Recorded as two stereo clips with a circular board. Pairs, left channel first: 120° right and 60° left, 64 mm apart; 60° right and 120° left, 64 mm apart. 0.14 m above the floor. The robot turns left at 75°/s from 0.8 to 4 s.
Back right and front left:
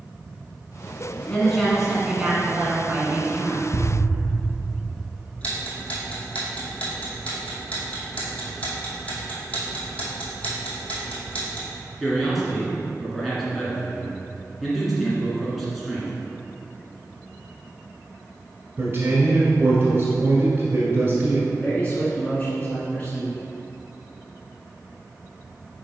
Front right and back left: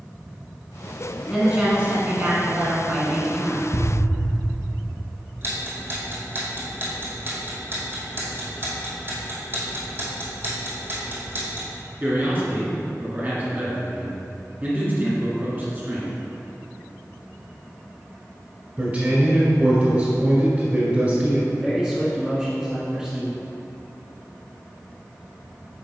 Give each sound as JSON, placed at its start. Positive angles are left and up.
{"t": 1.3, "sound": "a woman speaking", "azimuth_deg": 180, "distance_m": 1.7}
{"t": 3.7, "sound": "an explosion", "azimuth_deg": -105, "distance_m": 0.8}
{"t": 5.4, "sound": "ticking", "azimuth_deg": 170, "distance_m": 2.0}
{"t": 12.0, "sound": "a man speaking", "azimuth_deg": 150, "distance_m": 1.7}
{"t": 18.8, "sound": "a man speaking", "azimuth_deg": 85, "distance_m": 1.3}
{"t": 21.5, "sound": "a man speaking", "azimuth_deg": -170, "distance_m": 1.6}